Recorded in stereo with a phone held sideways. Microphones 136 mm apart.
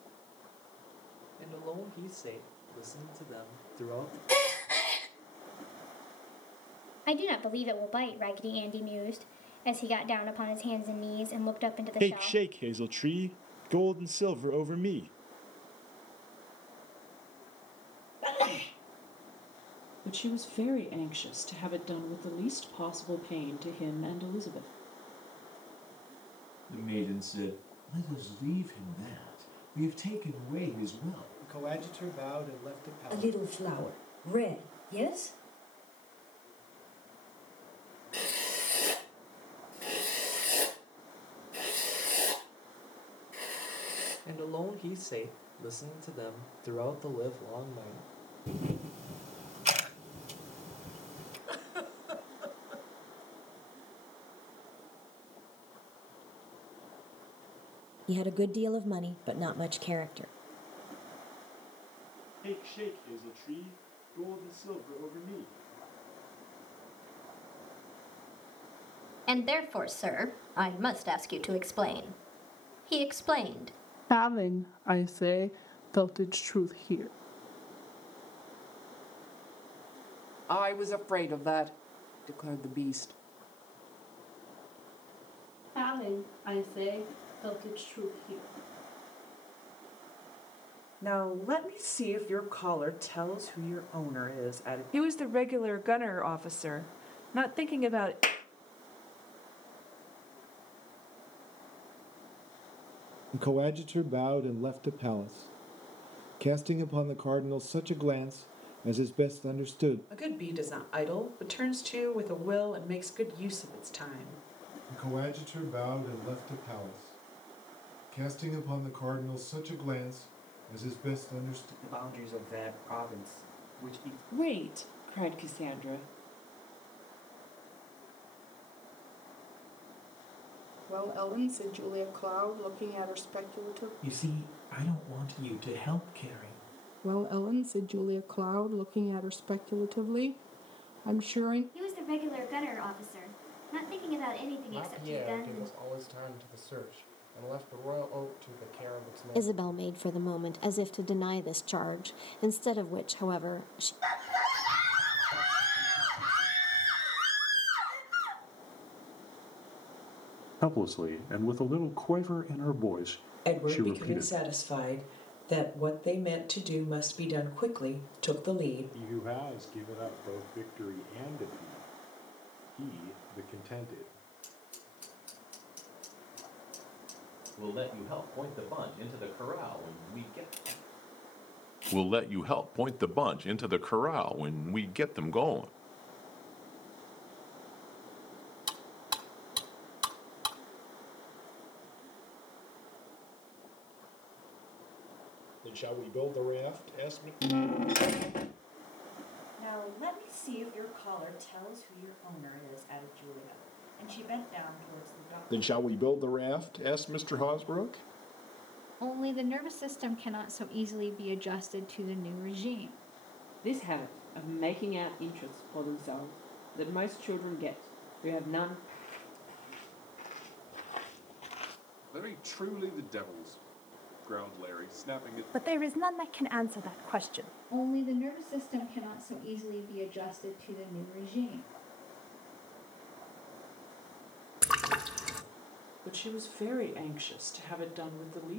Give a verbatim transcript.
And alone he sat, listening to them throughout the... I do not believe it will bite, Raggedy Andy mused, as he got down upon his hands and knees and looked up into the shake, shell. Shake, shake, hazel tree, gold and silver over me. But she was very anxious to have it done with the least possible pain to him and Elizabeth. The maiden said, "Let us leave him that. We have taken away his wealth." The coadjutor bowed and left the palace. A little flower. Red, yes? And alone he sat, listening to them throughout the livelong night. He had a good deal of money, but not much character. Shake, shake, hazel tree, gold and silver over me. And therefore, sir, I must ask you to explain. He explained. Having, I say, felt its truth here. I was afraid of that, declared the beast. Having, I say, felt its truth here. Now, let me see if your collar tells who your owner is. At he was the regular gunner officer, not thinking about it. The coadjutor bowed and left the palace, casting upon the cardinal such a glance as is best understood. A good bee does not idle, but turns to with a will and makes good use of its time. The coadjutor bowed and left the palace, casting upon the cardinal such a glance as is best understood. The boundaries of that province, which... E- Wait, cried Cassandra. Well, Ellen, said Julia Cloud, looking at her speculative. You see, I don't want you to help Carrie. Well, Ellen, said Julia Cloud, looking at her speculatively, I'm sure I... He was the regular gunner officer, not thinking about anything not except Pierre his gun. Gave us all his time to the search, and left the royal oak to the care of its name. Isabel made for the moment as if to deny this charge, instead of which, however, she... Helplessly, and with a little quaver in her voice, Edward, she becoming repeated, satisfied that what they meant to do must be done quickly, took the lead. He who has given up both victory and defeat, he, the contented, will let you help point the bunch into the corral when we get them. We'll let you help point the bunch into the corral when we get them going. Then shall we build the raft? Asked me. Now let me see if your collar tells who your owner is, added Julia, and she bent down towards the dock. Then shall we build the raft? Asked Mister Hosbrook. Only the nervous system cannot so easily be adjusted to the new regime. This habit of making out interests for themselves that most children get, who have none. Very truly the devil's, growled Larry, snapping it. But there is none that can answer that question. Only the nervous system cannot so easily be adjusted to the new regime. But she was very anxious to have it done with the least.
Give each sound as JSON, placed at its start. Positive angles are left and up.
{"t": 1.4, "sound": "a man speaking", "side_deg": 30, "distance_m": 3.5}
{"t": 4.3, "sound": "a gasp", "side_deg": 15, "distance_m": 1.7}
{"t": 7.1, "sound": "a woman speaking", "side_deg": 70, "distance_m": 1.4}
{"t": 12.0, "sound": "a man speaking", "side_deg": -65, "distance_m": 0.5}
{"t": 18.2, "sound": "a sneeze", "side_deg": 55, "distance_m": 2.0}
{"t": 20.1, "sound": "a woman speaking", "side_deg": 55, "distance_m": 1.6}
{"t": 26.7, "sound": "a man speaking", "side_deg": 25, "distance_m": 7.5}
{"t": 31.4, "sound": "a man speaking", "side_deg": 5, "distance_m": 4.0}
{"t": 33.1, "sound": "a woman speaking", "side_deg": 65, "distance_m": 3.5}
{"t": 38.1, "sound": "writing", "side_deg": 15, "distance_m": 7.0}
{"t": 44.2, "sound": "a man speaking", "side_deg": 30, "distance_m": 2.5}
{"t": 48.5, "sound": "a camera shutter", "side_deg": -55, "distance_m": 1.8}
{"t": 51.5, "sound": "a giggle", "side_deg": -20, "distance_m": 1.5}
{"t": 58.1, "sound": "a woman speaking", "side_deg": -45, "distance_m": 0.7}
{"t": 62.4, "sound": "a man speaking", "side_deg": 10, "distance_m": 8.5}
{"t": 69.3, "sound": "a woman speaking", "side_deg": -10, "distance_m": 1.4}
{"t": 74.1, "sound": "a woman speaking", "side_deg": 25, "distance_m": 0.5}
{"t": 80.5, "sound": "a woman speaking", "side_deg": 20, "distance_m": 1.3}
{"t": 85.8, "sound": "a woman speaking", "side_deg": 10, "distance_m": 6.5}
{"t": 91.0, "sound": "a woman speaking", "side_deg": 20, "distance_m": 2.5}
{"t": 94.9, "sound": "a woman speaking", "side_deg": -5, "distance_m": 1.1}
{"t": 98.2, "sound": "a clap", "side_deg": 70, "distance_m": 0.8}
{"t": 103.3, "sound": "a man speaking", "side_deg": -50, "distance_m": 0.5}
{"t": 110.1, "sound": "a woman speaking", "side_deg": 0, "distance_m": 4.0}
{"t": 114.9, "sound": "a man speaking", "side_deg": -20, "distance_m": 6.5}
{"t": 121.8, "sound": "a man speaking", "side_deg": -10, "distance_m": 7.0}
{"t": 124.3, "sound": "a woman speaking", "side_deg": 60, "distance_m": 1.6}
{"t": 130.9, "sound": "a woman speaking", "side_deg": -55, "distance_m": 1.7}
{"t": 134.0, "sound": "a man speaking", "side_deg": 10, "distance_m": 7.0}
{"t": 137.0, "sound": "a woman speaking", "side_deg": -40, "distance_m": 0.6}
{"t": 141.7, "sound": "a woman speaking", "side_deg": -5, "distance_m": 6.0}
{"t": 144.7, "sound": "a man speaking", "side_deg": -40, "distance_m": 3.0}
{"t": 149.3, "sound": "a woman speaking", "side_deg": 40, "distance_m": 0.6}
{"t": 154.0, "sound": "a scream", "side_deg": -25, "distance_m": 6.0}
{"t": 160.6, "sound": "a man speaking", "side_deg": 25, "distance_m": 0.9}
{"t": 163.4, "sound": "a woman speaking", "side_deg": 40, "distance_m": 4.0}
{"t": 168.9, "sound": "a man speaking", "side_deg": 5, "distance_m": 1.9}
{"t": 174.4, "sound": "scissors", "side_deg": -10, "distance_m": 7.0}
{"t": 177.6, "sound": "a man speaking", "side_deg": -20, "distance_m": 3.0}
{"t": 180.5, "sound": "tearing paper", "side_deg": 55, "distance_m": 1.9}
{"t": 181.9, "sound": "a man speaking", "side_deg": -5, "distance_m": 0.7}
{"t": 188.7, "sound": "cutlery clinking", "side_deg": -30, "distance_m": 1.2}
{"t": 195.6, "sound": "a man speaking", "side_deg": 65, "distance_m": 3.5}
{"t": 197.4, "sound": "a door slam", "side_deg": 80, "distance_m": 1.0}
{"t": 199.6, "sound": "a woman speaking", "side_deg": 55, "distance_m": 5.0}
{"t": 205.5, "sound": "a man speaking", "side_deg": 35, "distance_m": 1.0}
{"t": 209.0, "sound": "a woman speaking", "side_deg": -45, "distance_m": 1.1}
{"t": 213.6, "sound": "a woman speaking", "side_deg": 60, "distance_m": 1.3}
{"t": 218.9, "sound": "footsteps", "side_deg": 60, "distance_m": 4.5}
{"t": 222.1, "sound": "a man speaking", "side_deg": -25, "distance_m": 1.9}
{"t": 225.5, "sound": "a woman speaking", "side_deg": -15, "distance_m": 0.6}
{"t": 227.7, "sound": "a woman speaking", "side_deg": 75, "distance_m": 4.0}
{"t": 234.6, "sound": "a splash", "side_deg": -5, "distance_m": 1.2}
{"t": 236.1, "sound": "a woman speaking", "side_deg": -15, "distance_m": 2.5}